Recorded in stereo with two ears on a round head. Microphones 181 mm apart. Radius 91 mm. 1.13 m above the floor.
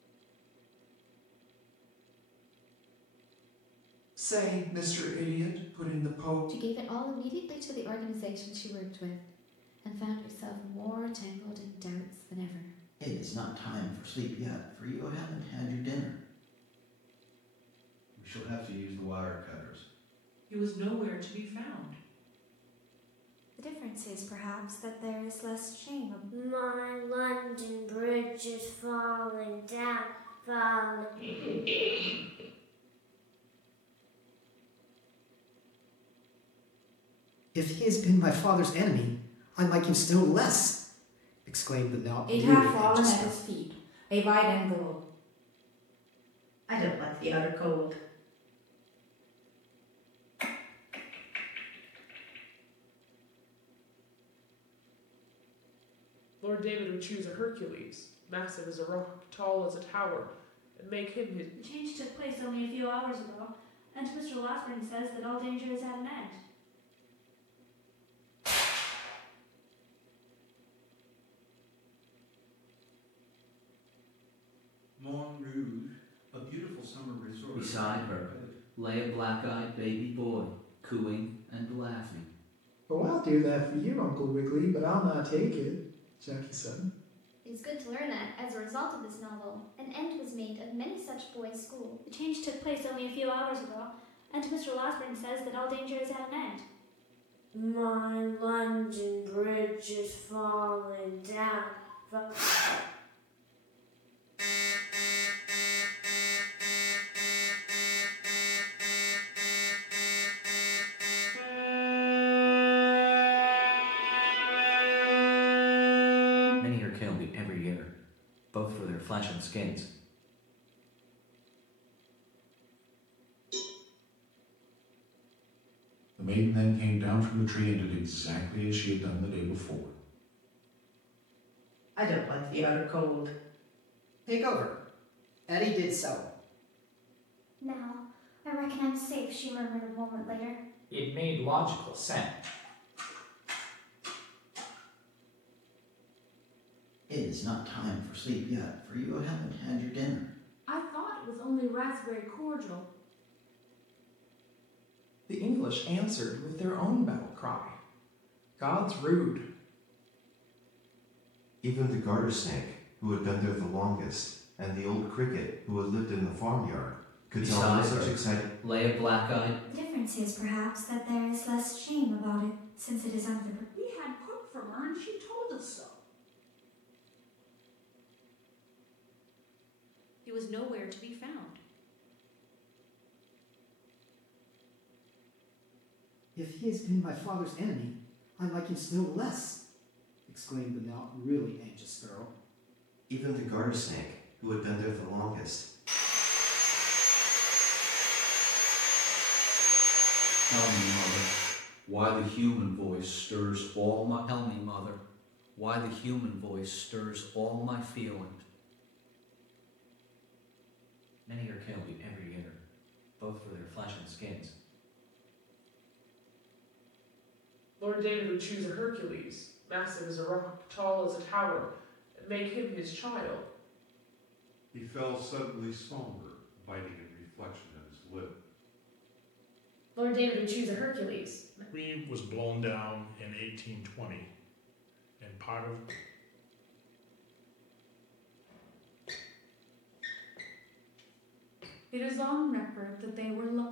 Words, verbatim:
Say, Mister Idiot, put in the Pope. She gave it all immediately to the organisation she worked with, and found herself more tangled in doubts than ever. It is not time for sleep yet, for you haven't had your dinner. We shall have to use the wire cutters. He was nowhere to be found. The difference is perhaps that there is less shame. My London Bridge is falling down, falling. If he has been my father's enemy, I like him still less, exclaimed the now. It had fallen at his feet, a white envelope. I don't like the outer cold. Lord David would choose a Hercules, massive as a rock, tall as a tower, and make him his... The change took place only a few hours ago, and Mister Lothring says that all danger is at an end. Montrouge, a beautiful summer resort. Beside her lay a black-eyed baby boy, cooing and laughing. Oh, I'll do that for you, Uncle Wiggily, but I'll not take it, Jackie said. It's good to learn that, as a result of this novel, an end was made of many such boys' schools. The change took place only a few hours ago, and Mister Lothring says that all danger is at an end. My London Bridge is falling down. Many are killed every year, both for their flesh and skins. The maiden then came down from the tree and did exactly as she had done the day before. I don't like the outer cold. Take over. Eddie did so. Now, I reckon I'm safe, she murmured a moment later. It made logical sense. It is not time for sleep yet, for you haven't had your dinner. I thought it was only raspberry cordial. The English answered with their own battle cry. God's rude. Even the garter snake, who had been there the longest, and the old cricket, who had lived in the farmyard, could tell no such exciting... lay a black-eyed... The difference is, perhaps, that there is less shame about it, since it is under... We had cooked from her, and she told us so. He was nowhere to be found. If he has been my father's enemy, I like him still less, exclaimed the now really anxious sparrow. Even the garter snake, who had been there the longest. Tell me, mother, why the human voice stirs all my... Tell me, mother, why the human voice stirs all my feelings. Many are killed every year, both for their flesh and skins. Lord David would choose a Hercules, massive as a rock, tall as a tower, and make him his child. He fell suddenly somber, biting in reflection of his lip. Lord David would choose a Hercules. Reeve was blown down in eighteen twenty, and part of... It is on record that they were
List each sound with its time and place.
4.2 s a woman speaking: 65° right (ahead or behind), 1.5 m
6.5 s a woman speaking: 20° left (ahead or behind), 0.7 m
13.0 s a man speaking: 15° left (ahead or behind), 1.0 m
18.2 s a man speaking: 60° right (ahead or behind), 1.1 m
20.5 s a woman speaking: 75° right (ahead or behind), 1.8 m
23.6 s a woman speaking: 10° left (ahead or behind), 0.6 m
26.3 s singing: 60° right (ahead or behind), 0.6 m
31.2 s a squeak: centre (ahead or behind), 0.9 m
37.5 s a man speaking: 50° left (ahead or behind), 0.6 m
42.3 s a woman speaking: 20° right (ahead or behind), 0.6 m
46.7 s a woman speaking: 55° right (ahead or behind), 1.5 m
50.4 s a crack: 5° left (ahead or behind), 1.0 m
56.4 s a woman speaking: 35° left (ahead or behind), 0.5 m
61.6 s a woman speaking: 35° right (ahead or behind), 1.1 m
68.5 s a gunshot: 75° right (ahead or behind), 1.6 m
75.0 s a man speaking: 65° right (ahead or behind), 1.7 m
77.5 s a man speaking: 60° right (ahead or behind), 0.7 m
82.9 s a man speaking: 45° right (ahead or behind), 1.6 m
87.5 s a woman speaking: 5° right (ahead or behind), 0.9 m
92.1 s a woman speaking: 30° left (ahead or behind), 0.6 m
97.5 s singing: 45° right (ahead or behind), 1.4 m
102.3 s a zipper: 20° right (ahead or behind), 1.4 m
104.4 s an alarm clock: 25° right (ahead or behind), 1.4 m
111.3 s a violin: 15° right (ahead or behind), 0.7 m
116.6 s a man speaking: 10° left (ahead or behind), 0.7 m
123.5 s a cowbell: 60° right (ahead or behind), 2 m
126.2 s a man speaking: 75° right (ahead or behind), 1.4 m
132.0 s a woman speaking: 90° right, 2 m
134.3 s a woman speaking: 15° right (ahead or behind), 0.9 m
137.6 s a woman speaking: 35° right (ahead or behind), 1.7 m
140.9 s a man speaking: 10° right (ahead or behind), 1.2 m
142.4 s footsteps: 15° right (ahead or behind), 1.3 m; by 144.9 s 60° right (ahead or behind), 2 m
147.1 s a man speaking: 75° right (ahead or behind), 2.0 m
150.7 s a woman speaking: 25° left (ahead or behind), 1.0 m
155.3 s a woman speaking: 5° left (ahead or behind), 1.0 m
161.6 s a man speaking: 10° left (ahead or behind), 1.1 m
167.4 s a man speaking: 5° right (ahead or behind), 1.5 m
169.7 s a woman speaking: 80° right, 2 m
173.7 s a woman speaking: 50° right (ahead or behind), 1.3 m
180.3 s a woman speaking: 40° left (ahead or behind), 0.5 m
186.4 s a man speaking: 15° left (ahead or behind), 1.2 m
193.1 s a man speaking: 45° right (ahead or behind), 1.3 m
195.9 s sawing: 10° left (ahead or behind), 1.2 m
200.5 s a man speaking: 65° right (ahead or behind), 2 m
204.3 s a man speaking: 55° left (ahead or behind), 0.5 m
211.3 s a man speaking: 35° right (ahead or behind), 1.4 m
217.8 s a woman speaking: 45° right (ahead or behind), 2.0 m
224.7 s a man speaking: 65° right (ahead or behind), 2 m
230.0 s a woman speaking: 75° right (ahead or behind), 1.4 m
231.7 s a man speaking: 45° left (ahead or behind), 0.5 m
235.9 s a squeak: 30° left (ahead or behind), 0.6 m
241.9 s a woman speaking: 40° right (ahead or behind), 0.7 m